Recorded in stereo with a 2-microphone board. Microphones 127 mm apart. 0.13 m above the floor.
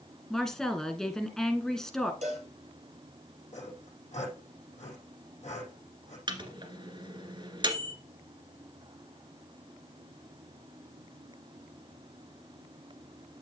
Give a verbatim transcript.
Marcella gave an angry start.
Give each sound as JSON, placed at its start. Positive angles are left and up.
{"t": 0.3, "sound": "a woman speaking", "side_deg": 5, "distance_m": 1.2}
{"t": 2.2, "sound": "a cowbell", "side_deg": -60, "distance_m": 4.0}
{"t": 3.5, "sound": "sawing", "side_deg": 65, "distance_m": 5.5}
{"t": 6.3, "sound": "a microwave", "side_deg": -40, "distance_m": 1.8}